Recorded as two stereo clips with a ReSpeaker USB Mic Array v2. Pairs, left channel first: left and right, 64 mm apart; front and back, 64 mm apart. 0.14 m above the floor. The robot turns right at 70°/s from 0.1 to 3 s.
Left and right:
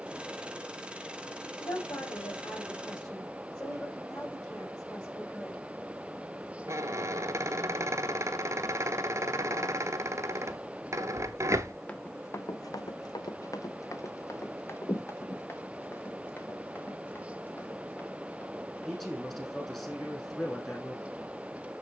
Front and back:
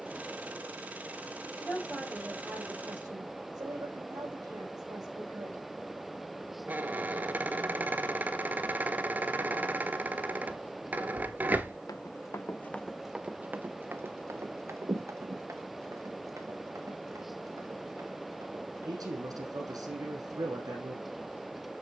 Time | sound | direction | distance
1.6 | a woman speaking | 60° left | 6 m
6.7 | a squeak | 120° right | 0.7 m
11.9 | running footsteps | 20° left | 0.7 m
18.9 | a man speaking | 170° left | 4.5 m